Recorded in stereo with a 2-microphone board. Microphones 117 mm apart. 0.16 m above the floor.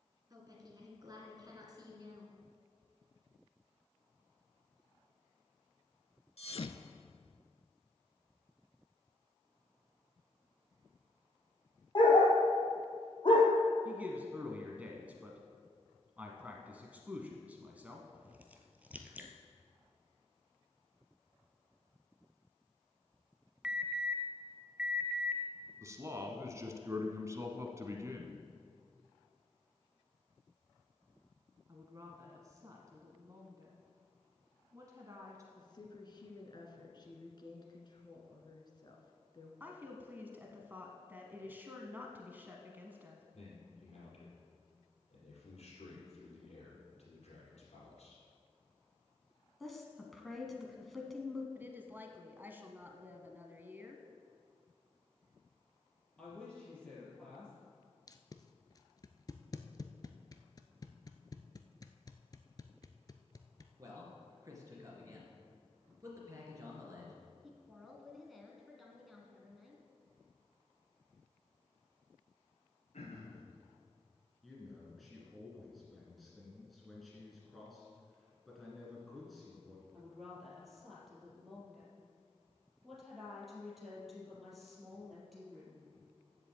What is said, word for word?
Oh, Becky, I'm glad I cannot see you now. He gives earlier dates, but I practice exclusions myself. The Slav is just girding himself up to begin. I would rather have slept a little longer. What had I to the superhuman effort she regained control over herself? There... I feel pleased at the thought that it is sure not to be shut against us. Then you mounted, and they flew straight through the air into the dragon's palace. Thus a prey to the conflicting mood. But it is likely I shall not live another year. I wish, he said at last. Well, Chris took up again. Put the package on the ledge. He quarreled with his aunt for dumping out every night. You know, she always bangs things when she is cross, but I never could see what... I would rather have slept a little longer. What had I to return to but my small empty room?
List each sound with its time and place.
0.3 s a woman speaking: 35° right (ahead or behind), 2.5 m
6.4 s a thud: 60° left (ahead or behind), 0.5 m
11.9 s a dog barking: 45° left (ahead or behind), 1.9 m
13.8 s a man speaking: 15° right (ahead or behind), 1.2 m
18.1 s a crack: 15° right (ahead or behind), 0.9 m
23.6 s an alarm: 10° right (ahead or behind), 0.8 m
25.8 s a man speaking: 25° right (ahead or behind), 1.1 m
31.7 s a woman speaking: 30° right (ahead or behind), 1.2 m
35.5 s a woman speaking: 40° left (ahead or behind), 1.6 m
39.6 s a woman speaking: 15° right (ahead or behind), 1.0 m
43.3 s a man speaking: 70° left (ahead or behind), 4.5 m
49.6 s a woman speaking: centre (ahead or behind), 1.3 m
51.5 s a woman speaking: 15° right (ahead or behind), 1.0 m
56.2 s a man speaking: 10° left (ahead or behind), 4.5 m
58.1 s tape being pulled: 35° left (ahead or behind), 0.6 m
63.8 s a man speaking: 30° right (ahead or behind), 3 m
67.4 s a woman speaking: centre (ahead or behind), 2.0 m
72.9 s throat clearing: 75° left (ahead or behind), 4 m
74.4 s a man speaking: centre (ahead or behind), 2.5 m
79.9 s a woman speaking: centre (ahead or behind), 3.5 m